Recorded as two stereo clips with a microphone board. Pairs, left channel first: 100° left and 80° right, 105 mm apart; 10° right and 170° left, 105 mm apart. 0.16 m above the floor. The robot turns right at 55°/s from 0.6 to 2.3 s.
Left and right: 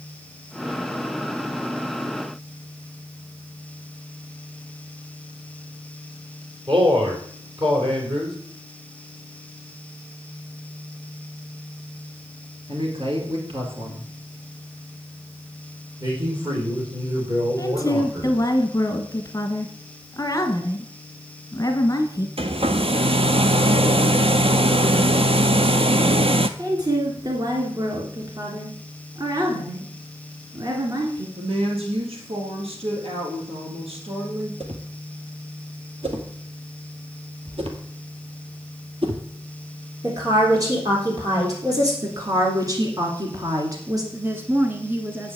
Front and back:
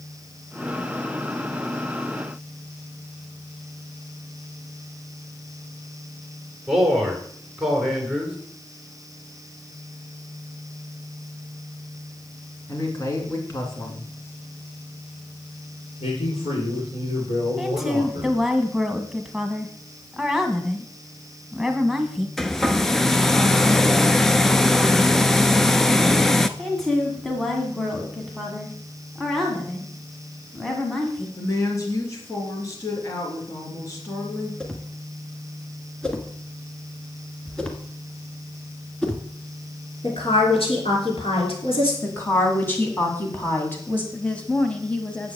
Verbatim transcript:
Four, called Andrews. Henry Clay with plus one. Aching free with neither bill nor doctor. Into the wide world, good father, or out of it, wherever my feet go. Into the wide world, good father, or out of it, wherever my feet go. The man's huge form stood out with almost startling. The car which he occupied was as the car which he occupied was this morning he was as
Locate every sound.
6.7 s a man speaking: 105° right, 3.5 m
12.7 s a man speaking: 70° right, 2.5 m
16.0 s a man speaking: 30° right, 4.5 m
17.6 s a woman speaking: 85° left, 1.3 m
22.4 s a hair dryer: 100° right, 0.6 m
26.6 s a woman speaking: 100° right, 1.8 m
31.4 s a woman speaking: 70° right, 3 m
34.6 s a whoosh: 90° right, 1.5 m
40.0 s a woman speaking: 30° right, 3.5 m
42.0 s a woman speaking: 70° right, 1.8 m
44.1 s a woman speaking: 70° right, 1.0 m